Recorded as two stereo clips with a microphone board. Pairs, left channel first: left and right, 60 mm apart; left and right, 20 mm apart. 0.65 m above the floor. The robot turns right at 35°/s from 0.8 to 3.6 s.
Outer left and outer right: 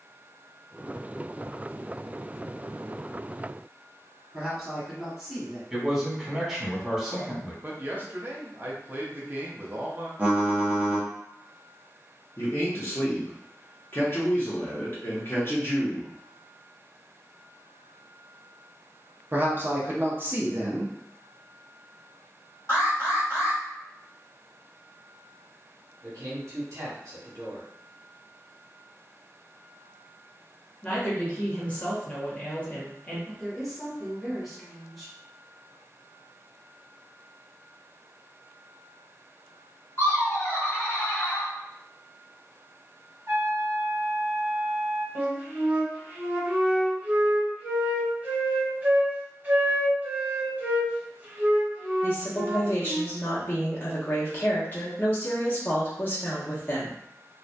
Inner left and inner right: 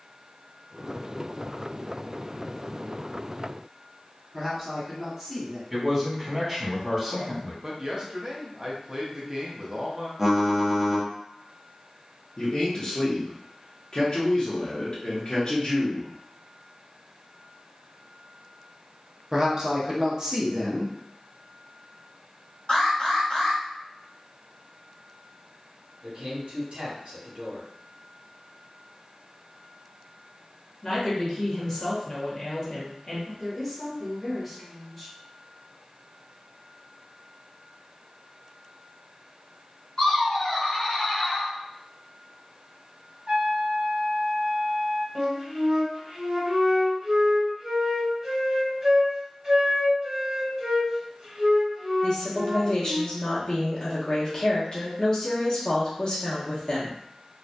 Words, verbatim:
Perhaps I could not see then. It was in connection with our song. But yesterday I played the game with all my. You ain't asleep. Catch a weasel at it and catch a Jew. Perhaps I could not see then. There came two taps at the door. Neither did he himself know what ailed him, and but there is something very strange. These simple privations not being of a grave character, no serious fault was found with them.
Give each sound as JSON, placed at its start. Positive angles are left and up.
{"t": 4.3, "sound": "a man speaking", "side_deg": -10, "distance_m": 1.8}
{"t": 5.7, "sound": "a man speaking", "side_deg": 0, "distance_m": 1.4}
{"t": 7.6, "sound": "a man speaking", "side_deg": -35, "distance_m": 0.6}
{"t": 10.2, "sound": "typing on a keyboard", "side_deg": -25, "distance_m": 0.6}
{"t": 12.4, "sound": "a man speaking", "side_deg": 35, "distance_m": 0.8}
{"t": 19.3, "sound": "a man speaking", "side_deg": -35, "distance_m": 0.6}
{"t": 22.7, "sound": "an alarm", "side_deg": 45, "distance_m": 1.5}
{"t": 26.0, "sound": "a man speaking", "side_deg": -65, "distance_m": 1.5}
{"t": 30.8, "sound": "a woman speaking", "side_deg": 25, "distance_m": 1.1}
{"t": 33.3, "sound": "a woman speaking", "side_deg": 0, "distance_m": 1.0}
{"t": 40.0, "sound": "laughter", "side_deg": 35, "distance_m": 0.8}
{"t": 43.3, "sound": "a trumpet", "side_deg": -75, "distance_m": 1.3}
{"t": 45.1, "sound": "a flute", "side_deg": -25, "distance_m": 0.9}
{"t": 52.0, "sound": "a woman speaking", "side_deg": 35, "distance_m": 0.9}